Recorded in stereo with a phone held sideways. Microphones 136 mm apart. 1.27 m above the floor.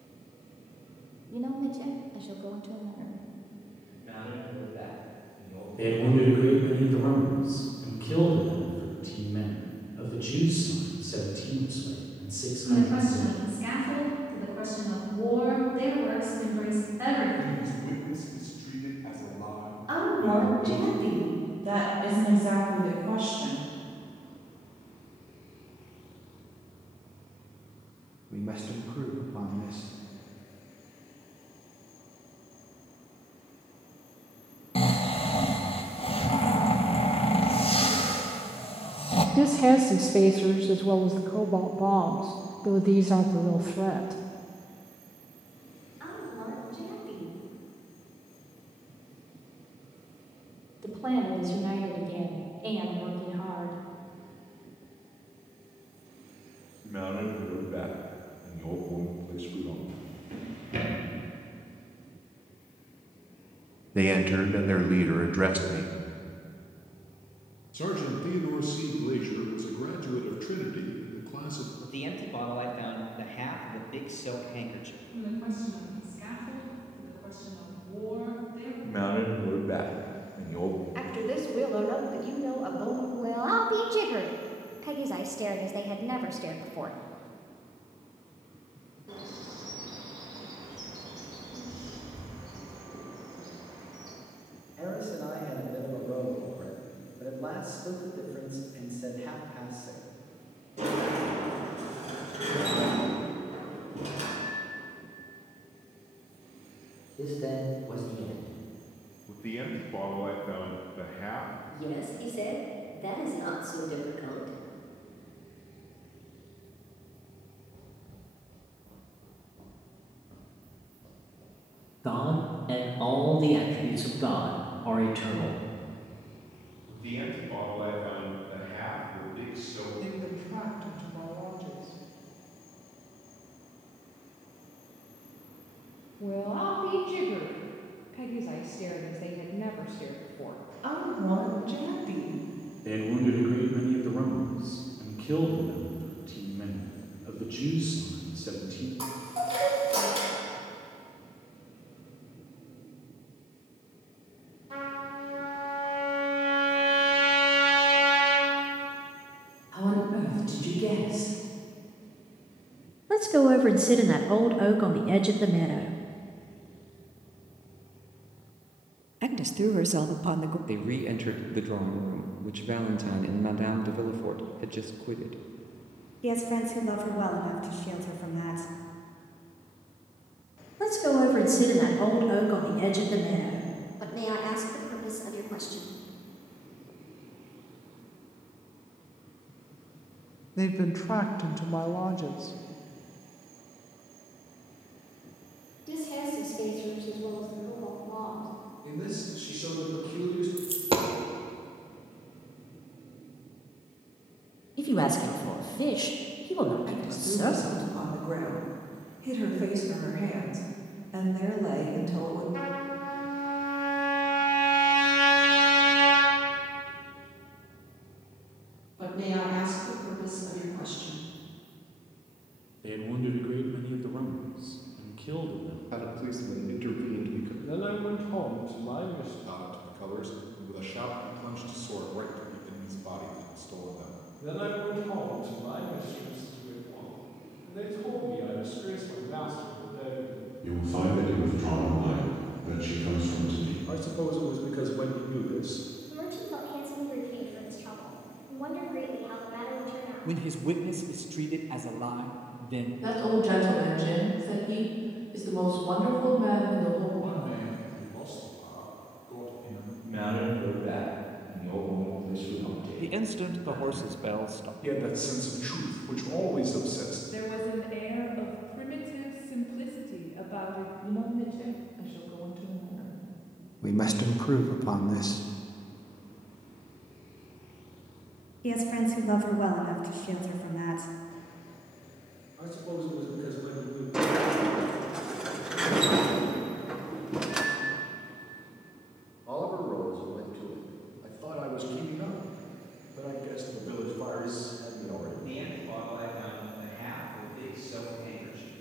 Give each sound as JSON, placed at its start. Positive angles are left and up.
{"t": 1.3, "sound": "a woman speaking", "side_deg": -15, "distance_m": 1.6}
{"t": 4.0, "sound": "a man speaking", "side_deg": -85, "distance_m": 4.5}
{"t": 5.8, "sound": "a man speaking", "side_deg": 20, "distance_m": 4.0}
{"t": 12.7, "sound": "a woman speaking", "side_deg": -15, "distance_m": 4.5}
{"t": 17.4, "sound": "a man speaking", "side_deg": 60, "distance_m": 3.5}
{"t": 19.9, "sound": "a woman speaking", "side_deg": -30, "distance_m": 4.5}
{"t": 21.6, "sound": "a woman speaking", "side_deg": -75, "distance_m": 2.0}
{"t": 28.3, "sound": "a man speaking", "side_deg": -10, "distance_m": 1.1}
{"t": 34.8, "sound": "snoring", "side_deg": 45, "distance_m": 0.7}
{"t": 39.4, "sound": "a woman speaking", "side_deg": -5, "distance_m": 0.6}
{"t": 46.0, "sound": "a woman speaking", "side_deg": -5, "distance_m": 4.0}
{"t": 50.8, "sound": "a woman speaking", "side_deg": -25, "distance_m": 2.5}
{"t": 56.8, "sound": "a man speaking", "side_deg": -20, "distance_m": 2.0}
{"t": 59.9, "sound": "a drawer", "side_deg": -80, "distance_m": 2.0}
{"t": 64.0, "sound": "a man speaking", "side_deg": -10, "distance_m": 1.0}
{"t": 67.7, "sound": "a man speaking", "side_deg": 80, "distance_m": 1.1}
{"t": 71.8, "sound": "a man speaking", "side_deg": 60, "distance_m": 1.1}
{"t": 75.1, "sound": "a woman speaking", "side_deg": -20, "distance_m": 3.0}
{"t": 78.8, "sound": "a man speaking", "side_deg": 25, "distance_m": 1.1}
{"t": 81.0, "sound": "a woman speaking", "side_deg": -10, "distance_m": 2.0}
{"t": 83.2, "sound": "a woman speaking", "side_deg": -25, "distance_m": 1.0}
{"t": 89.1, "sound": "a bird", "side_deg": -30, "distance_m": 1.7}
{"t": 94.8, "sound": "a man speaking", "side_deg": -10, "distance_m": 2.5}
{"t": 100.8, "sound": "a sliding door", "side_deg": -60, "distance_m": 3.0}
{"t": 107.2, "sound": "a man speaking", "side_deg": 10, "distance_m": 4.0}
{"t": 109.3, "sound": "a man speaking", "side_deg": 15, "distance_m": 0.9}
{"t": 111.7, "sound": "a woman speaking", "side_deg": 65, "distance_m": 3.0}
{"t": 117.7, "sound": "footsteps", "side_deg": -60, "distance_m": 3.5}
{"t": 122.0, "sound": "a man speaking", "side_deg": 0, "distance_m": 1.2}
{"t": 126.9, "sound": "a man speaking", "side_deg": -50, "distance_m": 3.0}
{"t": 130.0, "sound": "a woman speaking", "side_deg": -65, "distance_m": 2.5}
{"t": 136.2, "sound": "a woman speaking", "side_deg": 60, "distance_m": 1.0}
{"t": 140.8, "sound": "a woman speaking", "side_deg": -70, "distance_m": 2.5}
{"t": 142.8, "sound": "a man speaking", "side_deg": -25, "distance_m": 2.0}
{"t": 149.0, "sound": "a chime", "side_deg": -40, "distance_m": 2.0}
{"t": 154.7, "sound": "a trumpet", "side_deg": -45, "distance_m": 3.0}
{"t": 159.7, "sound": "a woman speaking", "side_deg": 25, "distance_m": 3.5}
{"t": 163.1, "sound": "a woman speaking", "side_deg": -5, "distance_m": 0.5}
{"t": 169.2, "sound": "a woman speaking", "side_deg": -60, "distance_m": 0.5}
{"t": 170.7, "sound": "a man speaking", "side_deg": -70, "distance_m": 0.7}
{"t": 176.2, "sound": "a woman speaking", "side_deg": 55, "distance_m": 1.3}
{"t": 180.8, "sound": "a woman speaking", "side_deg": 25, "distance_m": 1.8}
{"t": 184.0, "sound": "a woman speaking", "side_deg": 25, "distance_m": 1.7}
{"t": 190.6, "sound": "a woman speaking", "side_deg": 20, "distance_m": 0.7}
{"t": 195.9, "sound": "a woman speaking", "side_deg": 35, "distance_m": 4.0}
{"t": 198.8, "sound": "a man speaking", "side_deg": -35, "distance_m": 4.5}
{"t": 200.6, "sound": "a dropped coin", "side_deg": -45, "distance_m": 0.9}
{"t": 204.8, "sound": "a man speaking", "side_deg": 30, "distance_m": 1.1}
{"t": 206.9, "sound": "a woman speaking", "side_deg": -20, "distance_m": 2.0}
{"t": 212.5, "sound": "a trumpet", "side_deg": 75, "distance_m": 1.8}
{"t": 219.0, "sound": "a woman speaking", "side_deg": -40, "distance_m": 4.0}
{"t": 222.8, "sound": "a man speaking", "side_deg": -40, "distance_m": 1.2}
{"t": 225.9, "sound": "a man speaking", "side_deg": -65, "distance_m": 1.5}
{"t": 227.6, "sound": "a man speaking", "side_deg": 50, "distance_m": 0.8}
{"t": 229.4, "sound": "a man speaking", "side_deg": -55, "distance_m": 1.7}
{"t": 234.4, "sound": "a man speaking", "side_deg": -5, "distance_m": 4.5}
{"t": 240.6, "sound": "a man speaking", "side_deg": -60, "distance_m": 2.5}
{"t": 243.9, "sound": "a man speaking", "side_deg": 20, "distance_m": 1.6}
{"t": 246.1, "sound": "a woman speaking", "side_deg": -15, "distance_m": 3.0}
{"t": 250.2, "sound": "a man speaking", "side_deg": -50, "distance_m": 0.9}
{"t": 253.0, "sound": "a woman speaking", "side_deg": -25, "distance_m": 4.0}
{"t": 257.2, "sound": "a man speaking", "side_deg": 50, "distance_m": 4.0}
{"t": 260.0, "sound": "a man speaking", "side_deg": -65, "distance_m": 2.0}
{"t": 263.0, "sound": "a man speaking", "side_deg": -50, "distance_m": 0.6}
{"t": 264.8, "sound": "a man speaking", "side_deg": 10, "distance_m": 1.7}
{"t": 267.3, "sound": "a woman speaking", "side_deg": 60, "distance_m": 1.5}
{"t": 271.0, "sound": "a woman speaking", "side_deg": 10, "distance_m": 1.3}
{"t": 273.8, "sound": "a man speaking", "side_deg": 25, "distance_m": 0.7}
{"t": 278.6, "sound": "a woman speaking", "side_deg": 75, "distance_m": 1.3}
{"t": 282.6, "sound": "a man speaking", "side_deg": -45, "distance_m": 4.5}
{"t": 284.1, "sound": "a sliding door", "side_deg": -5, "distance_m": 0.9}
{"t": 289.5, "sound": "a man speaking", "side_deg": 0, "distance_m": 1.9}
{"t": 291.2, "sound": "a man speaking", "side_deg": -35, "distance_m": 2.0}
{"t": 295.3, "sound": "a man speaking", "side_deg": -50, "distance_m": 2.5}